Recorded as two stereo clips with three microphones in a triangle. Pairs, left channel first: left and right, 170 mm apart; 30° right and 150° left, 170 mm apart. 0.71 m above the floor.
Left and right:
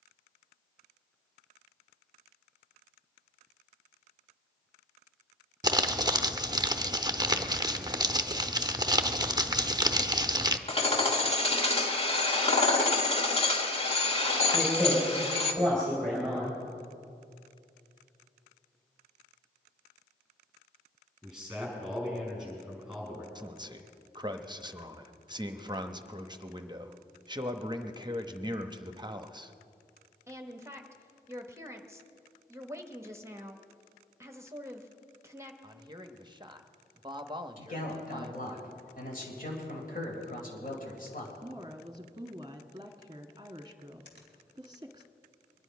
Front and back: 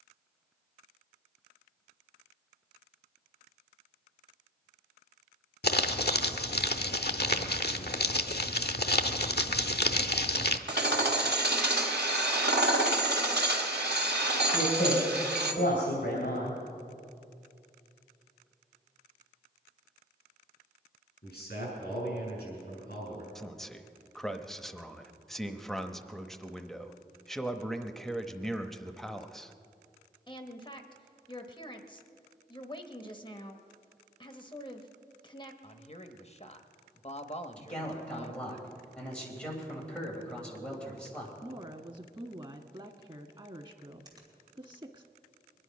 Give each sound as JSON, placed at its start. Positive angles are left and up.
{"t": 5.6, "sound": "crumpling", "azimuth_deg": -20, "distance_m": 0.7}
{"t": 10.7, "sound": "hammering", "azimuth_deg": 140, "distance_m": 1.5}
{"t": 14.5, "sound": "a woman speaking", "azimuth_deg": 0, "distance_m": 3.5}
{"t": 21.2, "sound": "a man speaking", "azimuth_deg": -5, "distance_m": 7.0}
{"t": 23.4, "sound": "a man speaking", "azimuth_deg": -115, "distance_m": 0.8}
{"t": 30.3, "sound": "a woman speaking", "azimuth_deg": -35, "distance_m": 1.1}
{"t": 35.6, "sound": "a man speaking", "azimuth_deg": -40, "distance_m": 0.9}
{"t": 37.6, "sound": "a man speaking", "azimuth_deg": 55, "distance_m": 3.0}
{"t": 41.4, "sound": "a woman speaking", "azimuth_deg": -150, "distance_m": 1.1}
{"t": 44.0, "sound": "a finger snap", "azimuth_deg": 85, "distance_m": 2.5}